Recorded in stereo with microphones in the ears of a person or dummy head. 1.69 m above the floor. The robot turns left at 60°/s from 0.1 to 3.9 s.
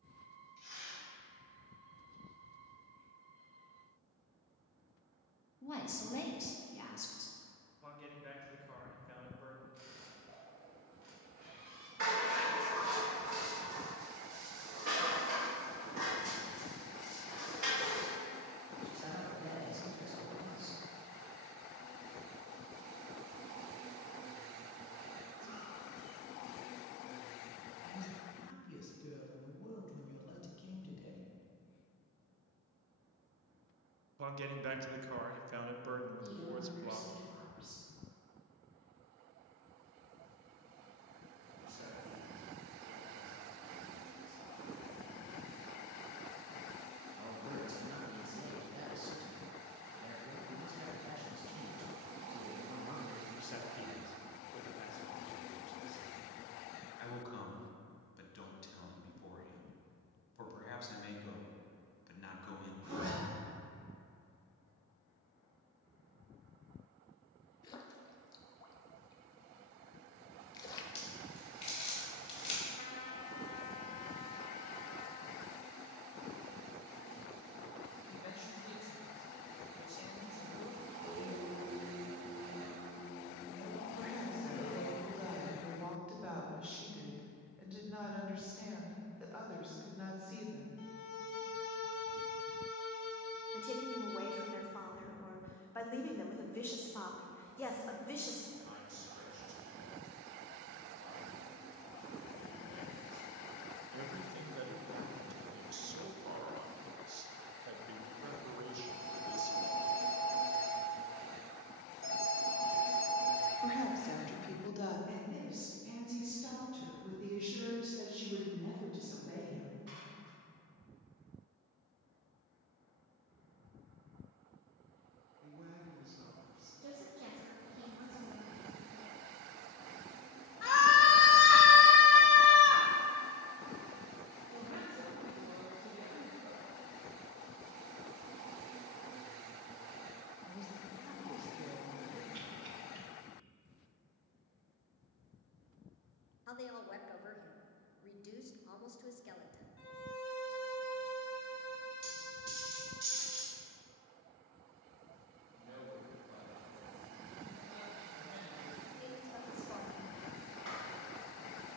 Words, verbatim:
"Why so late?" he asked. Upon getting back to the car, he found it burglar proof. She sat up in bed, listening to his complaints. I was the happiest girl in the world when your letter came today. Upon getting back to the car, he found it burdened with Ford's flop. Flowers. Sorry. Our words cannot be enslaved, that is certain. Therefore, we must have the fashions changed, so that no one wonders. You set Phoebus. Put the passengers on each of the same. I will come, but don't tell me beforehand. For perhaps I may go, but not go in with you. We venture to intimate. Your sanity is important. Perhaps that girl who died never walked about as she did, and did not understand that others could not see them. By taking them away from their father, or by leaving them with a vicious father. Yes, a vicious... Time stretched too long. Finally, it ends. Everything that had happened to him so far on this had been preparation for this moment. Perhaps after people die... At this, Pansy stopped her with the assurance that she would never disobey him. A wagon is ours. Joseph Jasper became once more his people. Perhaps everything belongs to the Ironclad. I was the happiest girl in the world. How they all wept over him, reduced almost to a skeleton. No word replied from Ford. He hung out to the hangar. It was but the start of the battle.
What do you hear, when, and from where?
0.6 s tearing paper: 50° left (ahead or behind), 2 m; by 1.1 s 75° left (ahead or behind), 2 m
5.6 s a woman speaking: 20° left (ahead or behind), 0.9 m
7.8 s a man speaking: 5° right (ahead or behind), 1.2 m
9.7 s a squeak: 55° right (ahead or behind), 1.4 m
12.0 s a rattle: 55° right (ahead or behind), 2 m
18.8 s a man speaking: 30° right (ahead or behind), 2 m
25.4 s a cough: 80° right, 1.7 m
27.8 s a man speaking: 50° left (ahead or behind), 1.4 m
34.2 s a man speaking: 70° right (ahead or behind), 0.6 m
36.2 s a woman speaking: centre (ahead or behind), 1.1 m
41.6 s a man speaking: 70° right (ahead or behind), 1.7 m
47.1 s a man speaking: 35° right (ahead or behind), 0.6 m
53.3 s a man speaking: 40° left (ahead or behind), 0.9 m
57.0 s a man speaking: 60° left (ahead or behind), 1.0 m
62.8 s a zipper: 25° right (ahead or behind), 2.0 m
67.6 s a splash: 25° left (ahead or behind), 0.5 m
71.0 s a crack: 35° left (ahead or behind), 1.7 m
72.8 s a trumpet: 40° left (ahead or behind), 0.5 m
78.1 s a man speaking: 35° left (ahead or behind), 0.7 m
80.9 s singing: 50° left (ahead or behind), 1.4 m
84.0 s a woman speaking: 5° right (ahead or behind), 1.2 m
90.8 s a violin: 60° left (ahead or behind), 0.7 m
93.5 s a woman speaking: 10° left (ahead or behind), 0.8 m
98.6 s a man speaking: 80° right, 1.6 m
103.9 s a man speaking: 75° right (ahead or behind), 0.6 m
108.7 s a phone ringing: 60° right (ahead or behind), 2.5 m
113.6 s a woman speaking: 40° left (ahead or behind), 0.8 m
115.1 s a woman speaking: 5° right (ahead or behind), 1.8 m
119.9 s dishes clattering: 65° right (ahead or behind), 1.9 m
125.4 s a man speaking: 55° right (ahead or behind), 0.8 m
126.8 s a woman speaking: 60° right (ahead or behind), 0.6 m
130.6 s a scream: 75° left (ahead or behind), 0.7 m
134.5 s a woman speaking: 45° right (ahead or behind), 0.6 m
140.4 s a man speaking: 25° right (ahead or behind), 0.7 m
142.3 s a cough: 60° right (ahead or behind), 1.1 m
146.5 s a woman speaking: 60° left (ahead or behind), 0.6 m
149.8 s a violin: 25° left (ahead or behind), 0.9 m
152.0 s a dropped coin: 65° right (ahead or behind), 2 m
155.6 s a man speaking: 45° right (ahead or behind), 1.1 m
159.0 s a woman speaking: centre (ahead or behind), 1.2 m
160.7 s a door slam: 70° right (ahead or behind), 1.9 m